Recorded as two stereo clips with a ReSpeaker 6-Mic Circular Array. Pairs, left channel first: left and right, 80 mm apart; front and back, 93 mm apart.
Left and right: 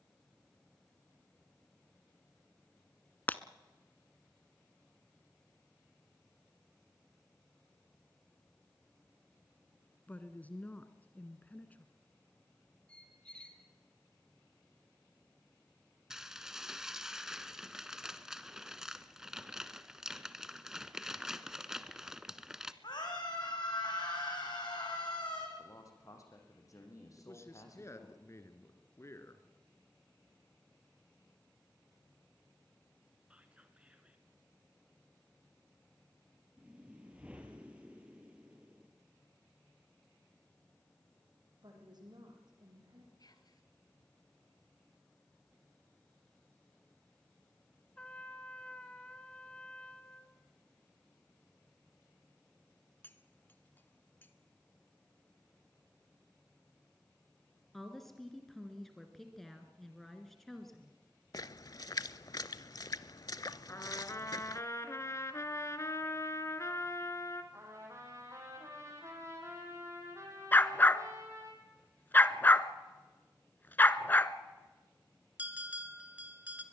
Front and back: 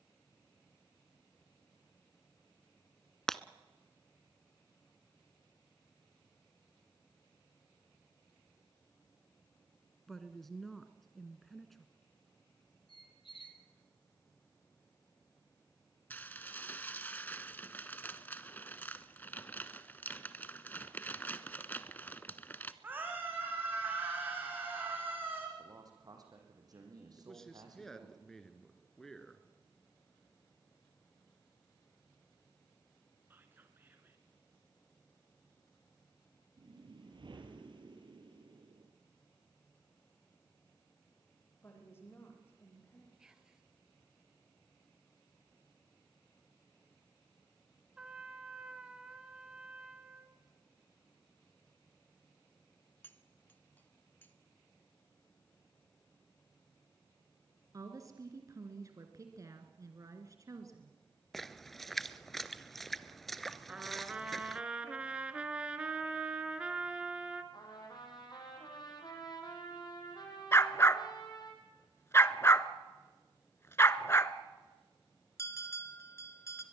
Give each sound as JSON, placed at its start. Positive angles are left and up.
{"t": 3.3, "sound": "breaking glass", "azimuth_deg": 75, "distance_m": 0.6}
{"t": 10.1, "sound": "a woman speaking", "azimuth_deg": 85, "distance_m": 1.1}
{"t": 12.9, "sound": "a squeak", "azimuth_deg": 15, "distance_m": 2.0}
{"t": 16.1, "sound": "dishes clattering", "azimuth_deg": -20, "distance_m": 0.7}
{"t": 22.8, "sound": "a scream", "azimuth_deg": 110, "distance_m": 6.5}
{"t": 25.6, "sound": "a man speaking", "azimuth_deg": 135, "distance_m": 5.0}
{"t": 27.2, "sound": "a man speaking", "azimuth_deg": 80, "distance_m": 1.7}
{"t": 33.3, "sound": "whispering", "azimuth_deg": -145, "distance_m": 1.3}
{"t": 36.6, "sound": "a whoosh", "azimuth_deg": -165, "distance_m": 2.5}
{"t": 41.6, "sound": "a woman speaking", "azimuth_deg": -65, "distance_m": 7.0}
{"t": 43.2, "sound": "whispering", "azimuth_deg": 100, "distance_m": 1.9}
{"t": 48.0, "sound": "a trumpet", "azimuth_deg": 125, "distance_m": 1.2}
{"t": 53.0, "sound": "cutlery clinking", "azimuth_deg": 50, "distance_m": 0.8}
{"t": 57.7, "sound": "a woman speaking", "azimuth_deg": 175, "distance_m": 1.9}
{"t": 61.3, "sound": "a splash", "azimuth_deg": 85, "distance_m": 0.6}
{"t": 63.7, "sound": "a trumpet", "azimuth_deg": 110, "distance_m": 1.4}
{"t": 67.5, "sound": "a trumpet", "azimuth_deg": -40, "distance_m": 4.0}
{"t": 70.5, "sound": "a dog barking", "azimuth_deg": 40, "distance_m": 0.7}
{"t": 75.4, "sound": "a bell", "azimuth_deg": -30, "distance_m": 2.0}